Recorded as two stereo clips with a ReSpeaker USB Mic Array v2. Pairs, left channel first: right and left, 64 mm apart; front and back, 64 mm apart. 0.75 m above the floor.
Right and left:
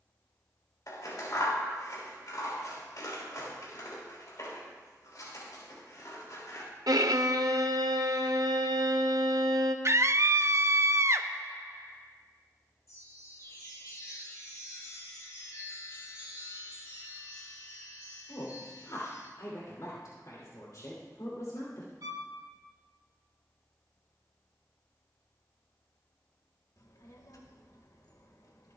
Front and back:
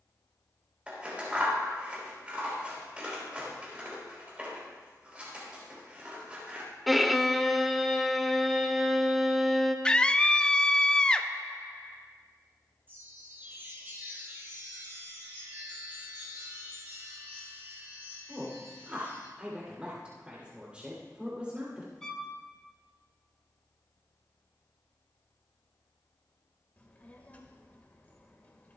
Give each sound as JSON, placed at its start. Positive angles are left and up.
{"t": 0.9, "sound": "scissors", "azimuth_deg": -110, "distance_m": 3.0}
{"t": 6.9, "sound": "a violin", "azimuth_deg": 90, "distance_m": 0.7}
{"t": 9.8, "sound": "a scream", "azimuth_deg": 70, "distance_m": 0.6}
{"t": 12.9, "sound": "a chime", "azimuth_deg": -120, "distance_m": 3.0}
{"t": 18.3, "sound": "a woman speaking", "azimuth_deg": -110, "distance_m": 2.5}
{"t": 22.0, "sound": "a violin", "azimuth_deg": 80, "distance_m": 1.1}
{"t": 26.8, "sound": "a child speaking", "azimuth_deg": -65, "distance_m": 1.8}